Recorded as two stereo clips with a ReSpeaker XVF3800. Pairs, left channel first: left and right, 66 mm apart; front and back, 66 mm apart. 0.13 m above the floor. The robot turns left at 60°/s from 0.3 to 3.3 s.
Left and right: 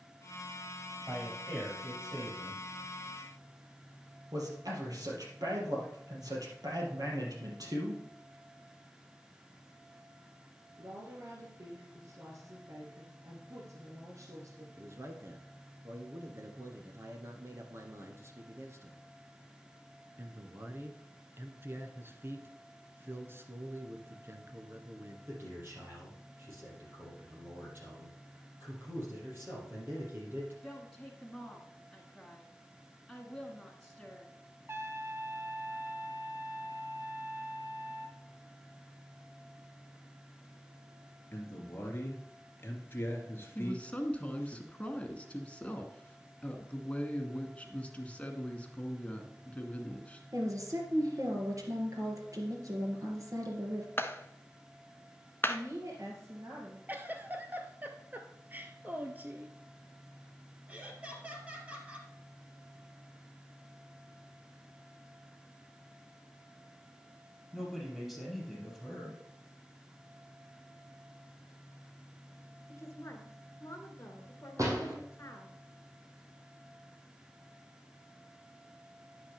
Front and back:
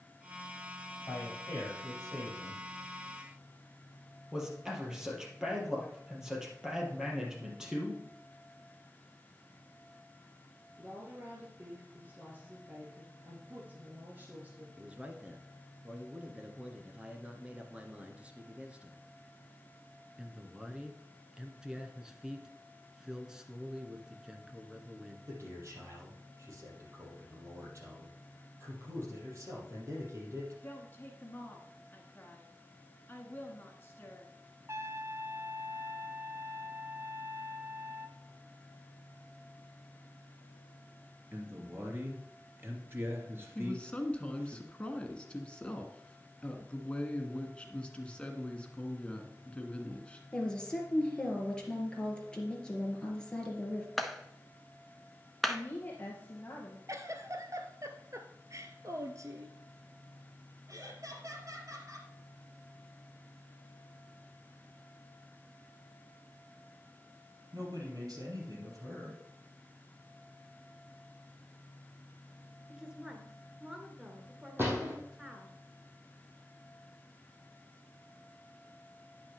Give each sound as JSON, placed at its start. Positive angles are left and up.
{"t": 1.1, "sound": "a man speaking", "azimuth_deg": -15, "distance_m": 7.5}
{"t": 4.3, "sound": "a man speaking", "azimuth_deg": -100, "distance_m": 3.5}
{"t": 10.8, "sound": "a woman speaking", "azimuth_deg": -120, "distance_m": 2.5}
{"t": 14.8, "sound": "a man speaking", "azimuth_deg": -115, "distance_m": 1.5}
{"t": 20.2, "sound": "a man speaking", "azimuth_deg": -105, "distance_m": 1.2}
{"t": 25.3, "sound": "a man speaking", "azimuth_deg": -140, "distance_m": 4.5}
{"t": 30.6, "sound": "a woman speaking", "azimuth_deg": 10, "distance_m": 1.5}
{"t": 34.7, "sound": "a trumpet", "azimuth_deg": -135, "distance_m": 0.7}
{"t": 41.3, "sound": "a man speaking", "azimuth_deg": 140, "distance_m": 2.0}
{"t": 43.5, "sound": "a woman speaking", "azimuth_deg": 45, "distance_m": 1.2}
{"t": 50.3, "sound": "a woman speaking", "azimuth_deg": -75, "distance_m": 2.5}
{"t": 54.0, "sound": "a clap", "azimuth_deg": 85, "distance_m": 0.9}
{"t": 55.5, "sound": "a woman speaking", "azimuth_deg": -60, "distance_m": 2.5}
{"t": 56.9, "sound": "a giggle", "azimuth_deg": -150, "distance_m": 1.1}
{"t": 60.7, "sound": "laughter", "azimuth_deg": -160, "distance_m": 2.5}
{"t": 67.5, "sound": "a man speaking", "azimuth_deg": -175, "distance_m": 4.0}
{"t": 72.7, "sound": "a woman speaking", "azimuth_deg": 110, "distance_m": 2.0}
{"t": 74.6, "sound": "a door slam", "azimuth_deg": -125, "distance_m": 4.0}